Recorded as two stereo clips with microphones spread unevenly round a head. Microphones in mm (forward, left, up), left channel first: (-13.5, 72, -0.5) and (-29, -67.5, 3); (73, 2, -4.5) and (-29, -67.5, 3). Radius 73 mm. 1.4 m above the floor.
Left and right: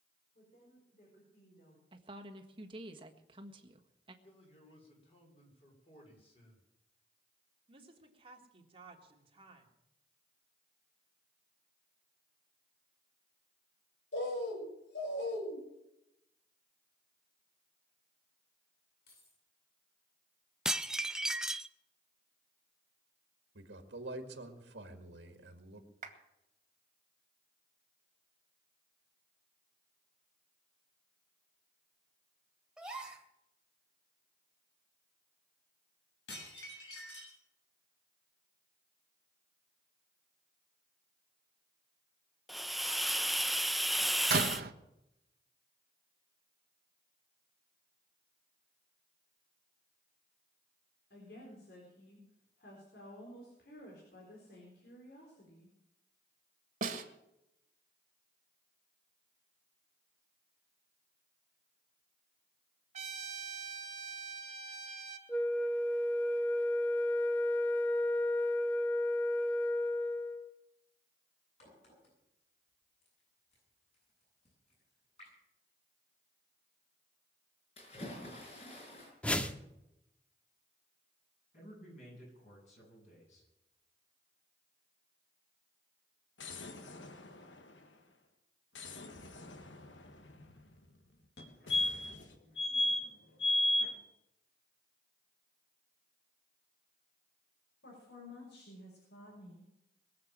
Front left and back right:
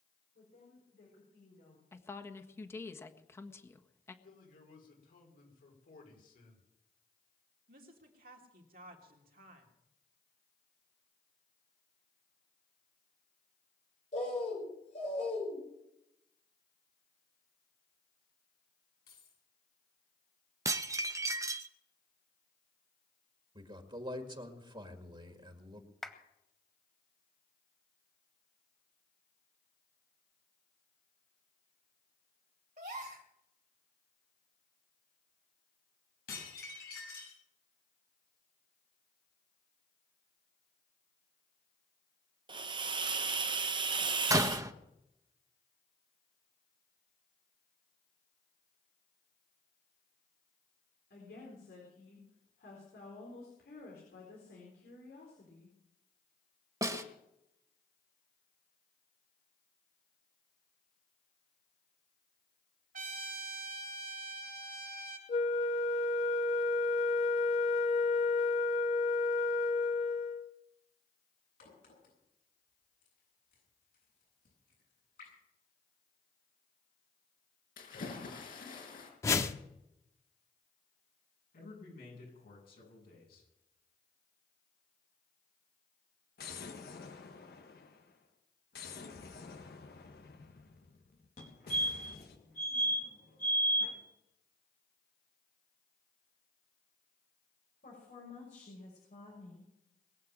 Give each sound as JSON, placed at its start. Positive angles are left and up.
{"t": 0.3, "sound": "a woman speaking", "azimuth_deg": 40, "distance_m": 5.5}
{"t": 1.9, "sound": "a woman speaking", "azimuth_deg": -35, "distance_m": 1.5}
{"t": 4.2, "sound": "a man speaking", "azimuth_deg": 30, "distance_m": 5.5}
{"t": 7.7, "sound": "a woman speaking", "azimuth_deg": -150, "distance_m": 3.0}
{"t": 14.1, "sound": "a bird", "azimuth_deg": 85, "distance_m": 5.5}
{"t": 19.1, "sound": "keys jangling", "azimuth_deg": 55, "distance_m": 9.5}
{"t": 20.6, "sound": "dishes clattering", "azimuth_deg": 180, "distance_m": 0.6}
{"t": 23.6, "sound": "a man speaking", "azimuth_deg": -95, "distance_m": 2.0}
{"t": 26.0, "sound": "a clap", "azimuth_deg": -50, "distance_m": 2.0}
{"t": 32.8, "sound": "a gasp", "azimuth_deg": 180, "distance_m": 2.5}
{"t": 36.3, "sound": "dishes clattering", "azimuth_deg": 60, "distance_m": 7.5}
{"t": 42.5, "sound": "a hiss", "azimuth_deg": 175, "distance_m": 0.6}
{"t": 44.3, "sound": "a door slam", "azimuth_deg": -85, "distance_m": 1.0}
{"t": 51.1, "sound": "a woman speaking", "azimuth_deg": 55, "distance_m": 4.5}
{"t": 56.8, "sound": "a snare drum", "azimuth_deg": -95, "distance_m": 1.6}
{"t": 62.9, "sound": "a trumpet", "azimuth_deg": -135, "distance_m": 3.5}
{"t": 65.3, "sound": "a flute", "azimuth_deg": 10, "distance_m": 1.1}
{"t": 71.6, "sound": "a crack", "azimuth_deg": 30, "distance_m": 9.0}
{"t": 77.8, "sound": "a splash", "azimuth_deg": 30, "distance_m": 5.5}
{"t": 79.2, "sound": "a whoosh", "azimuth_deg": 15, "distance_m": 0.9}
{"t": 81.5, "sound": "a man speaking", "azimuth_deg": 35, "distance_m": 10.0}
{"t": 86.4, "sound": "an explosion", "azimuth_deg": 65, "distance_m": 1.4}
{"t": 91.4, "sound": "a fire alarm", "azimuth_deg": 75, "distance_m": 4.0}
{"t": 97.8, "sound": "a woman speaking", "azimuth_deg": 75, "distance_m": 6.0}